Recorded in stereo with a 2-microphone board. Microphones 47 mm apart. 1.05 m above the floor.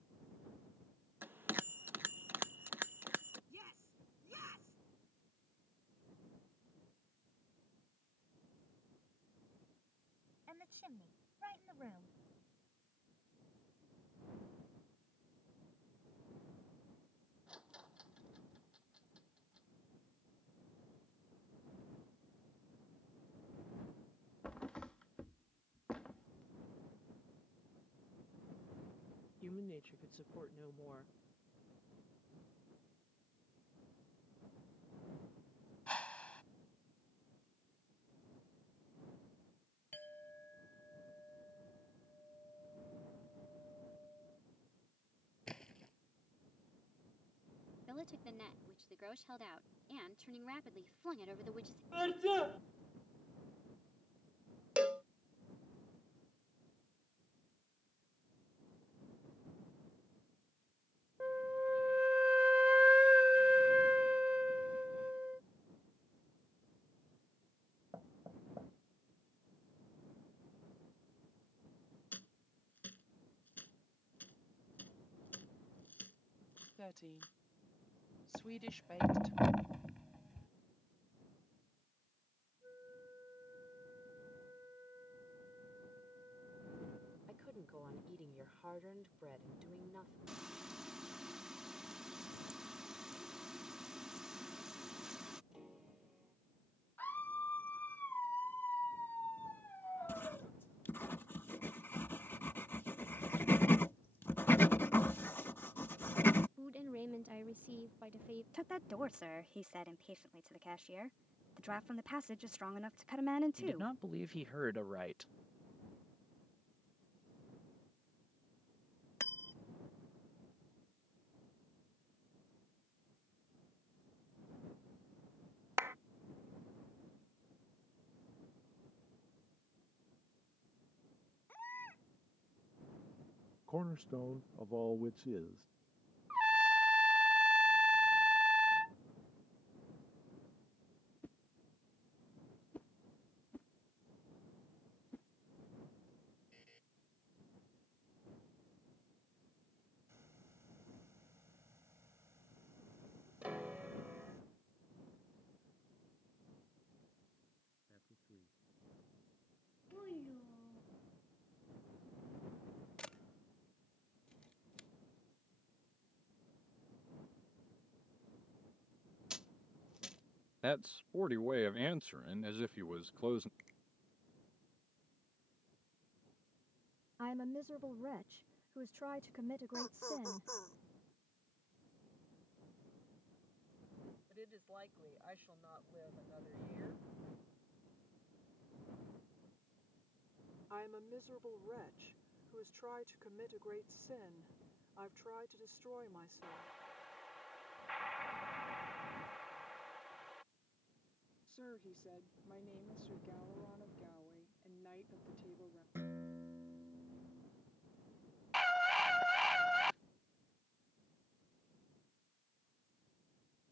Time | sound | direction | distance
1.2 | a bell | 50° right (ahead or behind) | ?
3.5 | a shout | 75° right (ahead or behind) | ?
10.5 | a woman speaking | 45° right (ahead or behind) | ?
17.5 | a rattle | 25° right (ahead or behind) | ?
24.4 | a thud | 20° left (ahead or behind) | ?
29.4 | a woman speaking | 35° left (ahead or behind) | ?
35.9 | a whoosh | 30° left (ahead or behind) | ?
39.9 | a clink | 40° left (ahead or behind) | ?
45.5 | a splash | 15° left (ahead or behind) | ?
47.9 | a woman speaking | 20° right (ahead or behind) | ?
51.9 | a scream | 10° right (ahead or behind) | ?
54.8 | a cowbell | 25° right (ahead or behind) | ?
61.2 | a flute | 25° right (ahead or behind) | ?
67.9 | knocking | 85° right | ?
72.1 | a dropped coin | 40° left (ahead or behind) | ?
76.8 | a woman speaking | 10° left (ahead or behind) | ?
78.3 | a thud | 10° right (ahead or behind) | ?
82.6 | a flute | 80° right | ?
87.3 | a woman speaking | 15° right (ahead or behind) | ?
90.3 | frying | 15° right (ahead or behind) | ?
95.5 | a piano | 10° right (ahead or behind) | ?
97.0 | a scream | 45° left (ahead or behind) | ?
100.1 | writing | 50° left (ahead or behind) | ?
106.6 | a woman speaking | 35° right (ahead or behind) | ?
108.5 | a woman speaking | 20° right (ahead or behind) | ?
113.6 | a man speaking | 10° right (ahead or behind) | ?
119.2 | cutlery clinking | 75° left (ahead or behind) | ?
125.8 | a clap | 70° right (ahead or behind) | ?
131.5 | a baby crying | 45° left (ahead or behind) | ?
133.7 | a man speaking | 20° right (ahead or behind) | ?
136.3 | a trumpet | 25° right (ahead or behind) | ?
141.2 | a whoosh | 35° left (ahead or behind) | ?
146.5 | a buzzer | 25° left (ahead or behind) | ?
150.1 | a hiss | 80° right | ?
153.4 | a piano | 35° right (ahead or behind) | ?
157.9 | a man speaking | 85° left | ?
159.9 | a child speaking | 40° left (ahead or behind) | ?
163.0 | a camera shutter | 25° left (ahead or behind) | ?
169.3 | a dropped coin | 15° right (ahead or behind) | ?
170.6 | a man speaking | 30° right (ahead or behind) | ?
173.6 | a finger snap | 10° right (ahead or behind) | ?
177.2 | a woman speaking | 55° right (ahead or behind) | ?
179.7 | laughter | 85° left | ?
184.3 | a woman speaking | 35° right (ahead or behind) | ?
190.7 | a woman speaking | 60° right (ahead or behind) | ?
196.4 | an explosion | 5° right (ahead or behind) | ?
201.5 | a woman speaking | 25° left (ahead or behind) | ?
205.9 | a guitar | 60° right (ahead or behind) | ?
208.5 | a scream | centre (ahead or behind) | ?